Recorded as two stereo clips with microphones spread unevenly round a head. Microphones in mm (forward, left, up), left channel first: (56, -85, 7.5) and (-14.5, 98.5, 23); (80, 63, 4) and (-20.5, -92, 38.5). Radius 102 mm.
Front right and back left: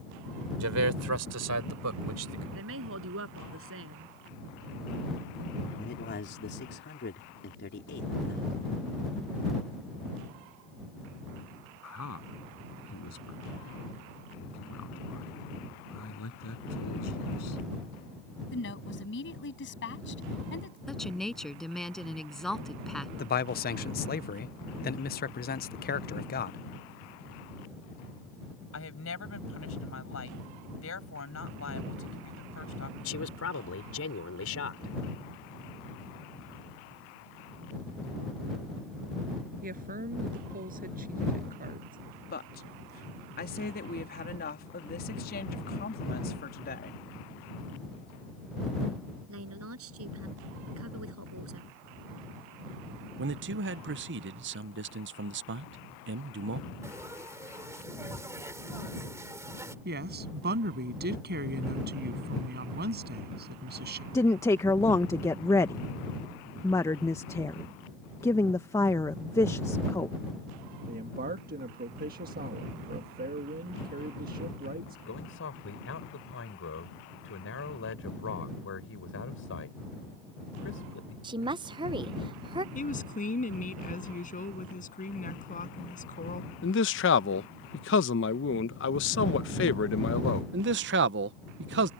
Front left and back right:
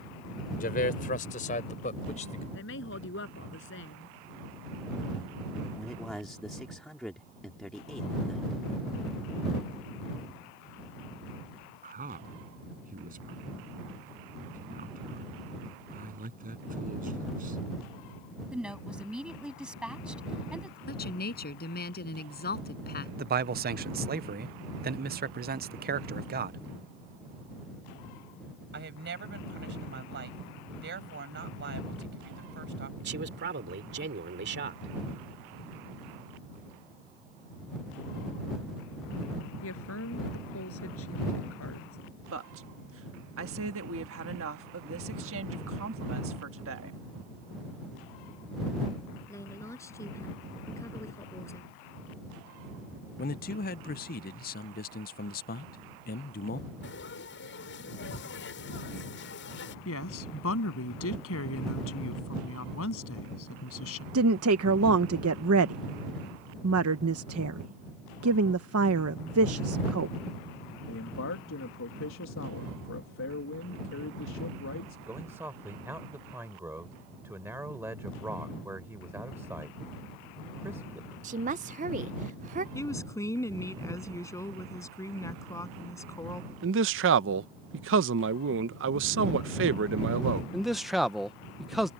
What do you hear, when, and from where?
0.6 s a man speaking: 110° left; by 2.4 s 120° left
2.5 s a woman speaking: 90° left
5.8 s a man speaking: 35° right
11.8 s a man speaking: 80° right
18.5 s a woman speaking: 40° right
20.9 s a woman speaking: 20° left
23.2 s a man speaking: 90° right
28.7 s a woman speaking: 95° right
33.0 s a man speaking: 95° right
39.6 s a woman speaking: 65° left
42.3 s a woman speaking: 115° right
49.3 s a woman speaking: 135° left
53.2 s a man speaking: 85° left
56.8 s frying: 35° left
59.9 s a woman speaking: 70° left
64.1 s a woman speaking: 145° right
70.9 s a man speaking: 65° left
75.1 s a man speaking: 45° right
81.2 s a woman speaking: straight behind
82.8 s a woman speaking: 20° right
86.6 s a man speaking: 105° right
90.5 s a man speaking: 145° left